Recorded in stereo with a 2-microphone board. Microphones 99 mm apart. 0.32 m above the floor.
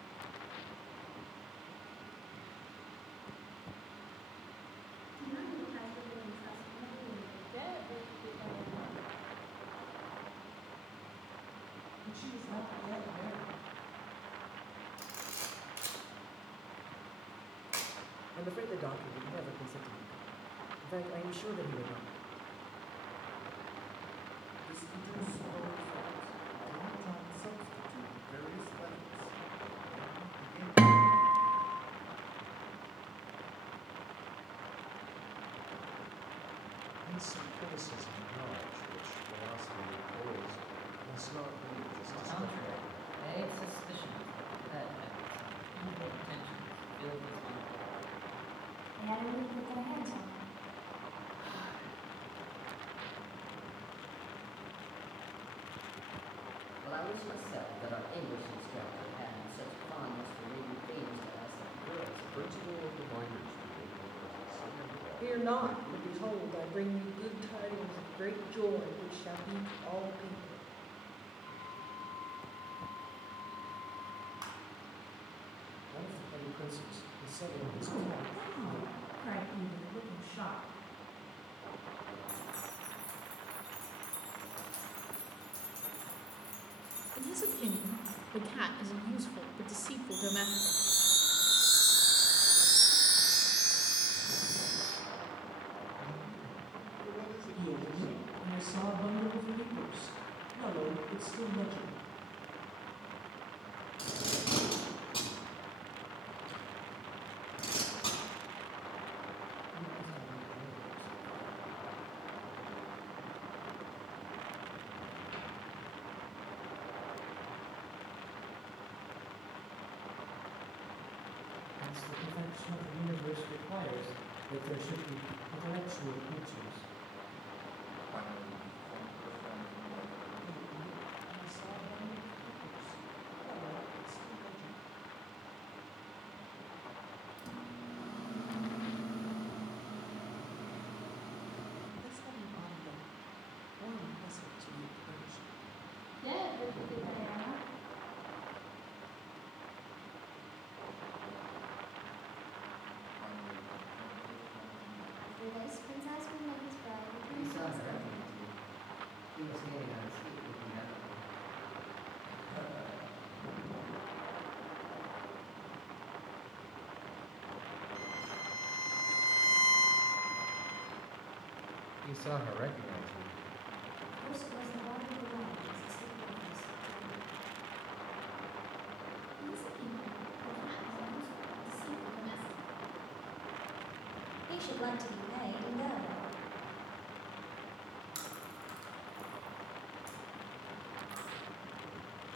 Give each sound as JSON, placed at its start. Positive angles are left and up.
{"t": 5.2, "sound": "a woman speaking", "side_deg": -25, "distance_m": 4.5}
{"t": 7.5, "sound": "a woman speaking", "side_deg": -30, "distance_m": 1.3}
{"t": 12.0, "sound": "a woman speaking", "side_deg": -20, "distance_m": 1.7}
{"t": 15.0, "sound": "a camera shutter", "side_deg": -25, "distance_m": 1.5}
{"t": 18.4, "sound": "a man speaking", "side_deg": 5, "distance_m": 0.9}
{"t": 24.7, "sound": "a man speaking", "side_deg": 20, "distance_m": 1.5}
{"t": 30.8, "sound": "a guitar", "side_deg": -15, "distance_m": 0.7}
{"t": 37.1, "sound": "a man speaking", "side_deg": -30, "distance_m": 1.0}
{"t": 42.0, "sound": "a man speaking", "side_deg": -15, "distance_m": 1.8}
{"t": 49.0, "sound": "a woman speaking", "side_deg": -65, "distance_m": 2.5}
{"t": 51.4, "sound": "whispering", "side_deg": -25, "distance_m": 3.5}
{"t": 56.8, "sound": "a woman speaking", "side_deg": 20, "distance_m": 2.0}
{"t": 62.2, "sound": "a man speaking", "side_deg": -10, "distance_m": 0.9}
{"t": 65.2, "sound": "a woman speaking", "side_deg": -15, "distance_m": 1.2}
{"t": 71.4, "sound": "a flute", "side_deg": 20, "distance_m": 2.5}
{"t": 74.4, "sound": "crushing", "side_deg": -45, "distance_m": 3.0}
{"t": 75.9, "sound": "a man speaking", "side_deg": -45, "distance_m": 1.6}
{"t": 77.8, "sound": "a woman speaking", "side_deg": 30, "distance_m": 3.5}
{"t": 82.3, "sound": "keys jangling", "side_deg": 40, "distance_m": 3.0}
{"t": 87.2, "sound": "a woman speaking", "side_deg": 0, "distance_m": 0.9}
{"t": 90.1, "sound": "a chime", "side_deg": -35, "distance_m": 3.5}
{"t": 96.0, "sound": "a man speaking", "side_deg": -10, "distance_m": 1.2}
{"t": 97.6, "sound": "a woman speaking", "side_deg": -50, "distance_m": 2.5}
{"t": 104.0, "sound": "tape being pulled", "side_deg": 65, "distance_m": 3.0}
{"t": 109.8, "sound": "a man speaking", "side_deg": 20, "distance_m": 1.3}
{"t": 115.3, "sound": "a cupboard door", "side_deg": -65, "distance_m": 2.5}
{"t": 121.8, "sound": "a man speaking", "side_deg": -40, "distance_m": 2.0}
{"t": 128.1, "sound": "a man speaking", "side_deg": -25, "distance_m": 1.7}
{"t": 130.4, "sound": "a woman speaking", "side_deg": 40, "distance_m": 1.5}
{"t": 137.4, "sound": "a microwave", "side_deg": 40, "distance_m": 0.8}
{"t": 142.0, "sound": "a woman speaking", "side_deg": -45, "distance_m": 1.3}
{"t": 146.2, "sound": "a woman speaking", "side_deg": -40, "distance_m": 2.5}
{"t": 153.2, "sound": "a man speaking", "side_deg": -30, "distance_m": 2.5}
{"t": 155.2, "sound": "a woman speaking", "side_deg": -30, "distance_m": 2.0}
{"t": 157.3, "sound": "a man speaking", "side_deg": -40, "distance_m": 4.5}
{"t": 162.2, "sound": "laughter", "side_deg": -60, "distance_m": 3.0}
{"t": 167.9, "sound": "a violin", "side_deg": 40, "distance_m": 2.5}
{"t": 172.0, "sound": "a man speaking", "side_deg": 15, "distance_m": 1.0}
{"t": 174.1, "sound": "a woman speaking", "side_deg": 5, "distance_m": 2.5}
{"t": 179.4, "sound": "a woman speaking", "side_deg": -50, "distance_m": 4.0}
{"t": 184.5, "sound": "a woman speaking", "side_deg": 40, "distance_m": 2.0}
{"t": 188.2, "sound": "chewing", "side_deg": -40, "distance_m": 2.0}